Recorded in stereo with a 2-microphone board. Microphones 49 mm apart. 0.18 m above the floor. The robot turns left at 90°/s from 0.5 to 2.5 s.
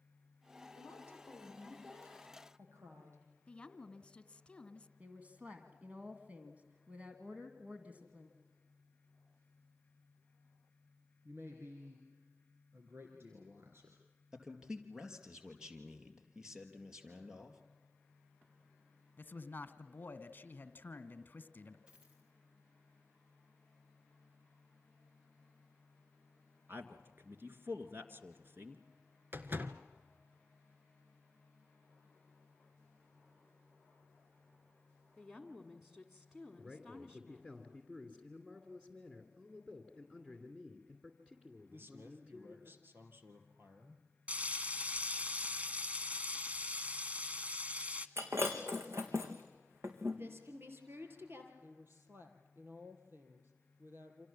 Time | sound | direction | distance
0.8 | a woman speaking | 90° left | 8.5 m
3.5 | a woman speaking | 15° left (ahead or behind) | 1.6 m
5.0 | a woman speaking | 30° right (ahead or behind) | 1.9 m
11.2 | a man speaking | 50° right (ahead or behind) | 3.5 m
14.3 | a man speaking | 10° right (ahead or behind) | 4 m
19.2 | a man speaking | 40° left (ahead or behind) | 1.3 m
21.9 | a dropped coin | 15° right (ahead or behind) | 7 m
26.7 | a man speaking | 50° right (ahead or behind) | 2 m
29.3 | a door slam | 40° right (ahead or behind) | 1.6 m
35.2 | a woman speaking | 10° right (ahead or behind) | 1.7 m
36.6 | a man speaking | 20° right (ahead or behind) | 2.5 m
41.7 | a man speaking | 45° right (ahead or behind) | 4 m
44.3 | frying | 30° right (ahead or behind) | 1.1 m
48.2 | breaking glass | 65° right (ahead or behind) | 3.5 m
50.1 | a woman speaking | 50° right (ahead or behind) | 5 m
51.6 | a woman speaking | 45° right (ahead or behind) | 4.5 m